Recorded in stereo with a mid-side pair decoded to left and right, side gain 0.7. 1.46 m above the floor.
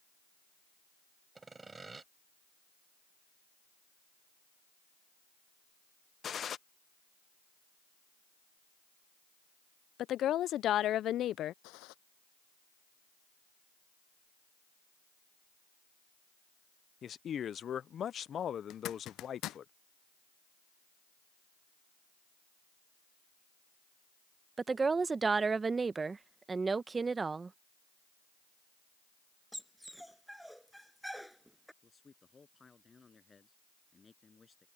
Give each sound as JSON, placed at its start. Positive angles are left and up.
{"t": 1.4, "sound": "sawing", "azimuth_deg": -20}
{"t": 6.2, "sound": "a gunshot", "azimuth_deg": 35}
{"t": 10.0, "sound": "a woman speaking", "azimuth_deg": 45}
{"t": 11.6, "sound": "a gunshot", "azimuth_deg": 65}
{"t": 17.0, "sound": "a man speaking", "azimuth_deg": 35}
{"t": 18.7, "sound": "a zipper", "azimuth_deg": 55}
{"t": 24.6, "sound": "a woman speaking", "azimuth_deg": -20}
{"t": 29.5, "sound": "a dog barking", "azimuth_deg": 0}
{"t": 31.8, "sound": "a man speaking", "azimuth_deg": 20}